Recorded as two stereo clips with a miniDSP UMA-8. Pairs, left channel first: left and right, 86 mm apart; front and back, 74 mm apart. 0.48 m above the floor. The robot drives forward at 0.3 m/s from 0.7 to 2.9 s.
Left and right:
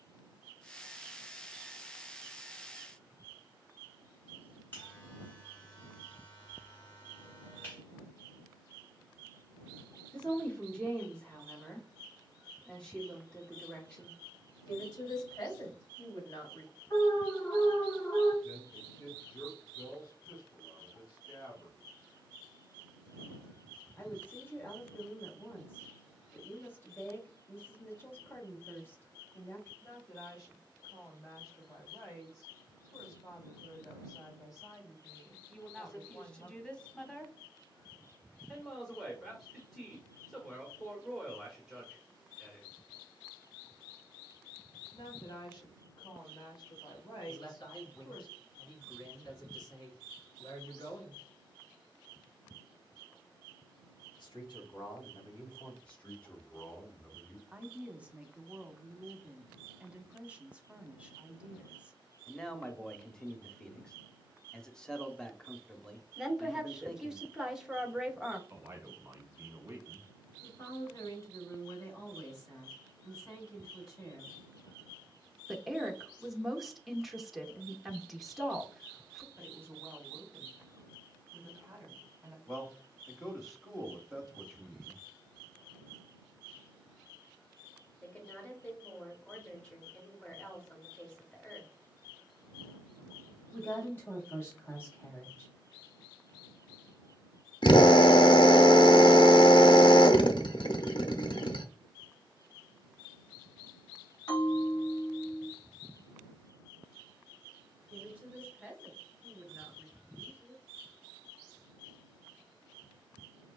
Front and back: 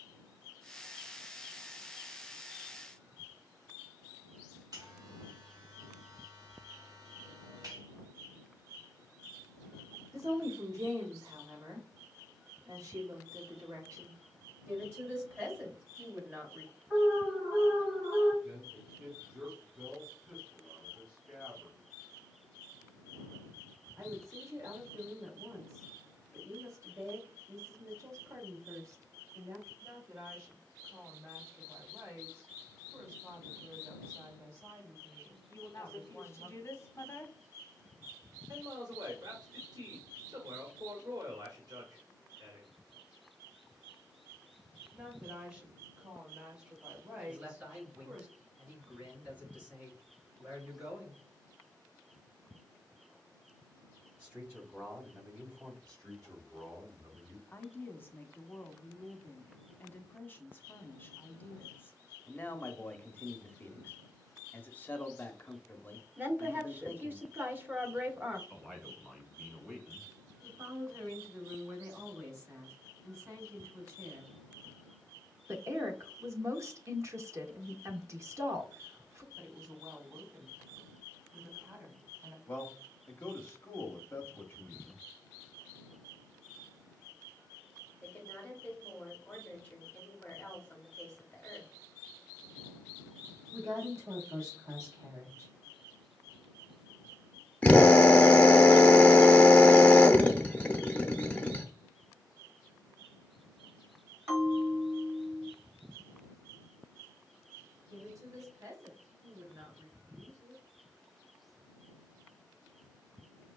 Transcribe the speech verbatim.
It's only from James, however, and she looked at the direction. Give it to this peasant. He would not read. Then the kid jerked Belle's pistol out of its scabbard. I would send you out of the room at once, but you must beg Missus Mitchell's pardon first, and after... Not that I should call him master by rights. Poor his father growed up side by side with me. You will not refuse to do this, mother? Ten miles away, perhaps fifteen. Somewhere on Port Royal, I should judge. Adding. Not that I should call him master by rights. His left eye winked, and he grinned as if to say, "Where are you going?" The streets are broad and of a uniform. The streets are broad and of a uniform. Ideas make the world we live in, and impressions furnish ideas. And now, my boy, continued the Phoenix, as it settled back comfortably. Then perhaps a few supplies for our brave army. Oh, I don't mind being awakened. He followed her into the room where they always sat, and sank into a chair. But Eric was most interested in the empty stall. But it was a well-woven gown, with a pattern and a... Well, I go to school, if that's what you mean. They could not have been born or nurtured anywhere else on the face of the earth. We got into a first-class carriage. Give it to this peasant. He would not refuse it.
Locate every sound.
4.7 s a buzzer: 150° left, 2.5 m
10.1 s a woman speaking: 165° left, 1.4 m
14.7 s a woman speaking: 125° left, 2.5 m
16.9 s an alarm: 115° left, 2.5 m
18.4 s a man speaking: 105° left, 1.9 m
24.0 s a woman speaking: 145° left, 1.4 m
29.8 s a woman speaking: 130° left, 2.5 m
35.5 s a woman speaking: 15° left, 1.0 m
38.5 s a man speaking: 175° left, 1.3 m
44.9 s a woman speaking: 110° left, 3 m
47.3 s a man speaking: 115° left, 3 m
54.2 s a man speaking: 115° left, 2 m
55.8 s a man speaking: 155° left, 2.5 m
57.5 s a woman speaking: 30° right, 0.7 m
62.3 s a man speaking: 15° left, 0.7 m
66.2 s a woman speaking: 165° right, 0.9 m
68.5 s a man speaking: 95° right, 1.1 m
70.4 s a woman speaking: 135° left, 2 m
75.5 s a woman speaking: straight behind, 0.9 m
79.3 s a woman speaking: 145° right, 1.5 m
82.5 s a man speaking: 5° right, 0.8 m
88.0 s a woman speaking: 35° left, 1.1 m
93.5 s a woman speaking: 145° left, 1.5 m
97.6 s a drill: 70° left, 0.6 m
104.3 s a bell: 125° left, 3 m
107.9 s a woman speaking: 160° right, 1.4 m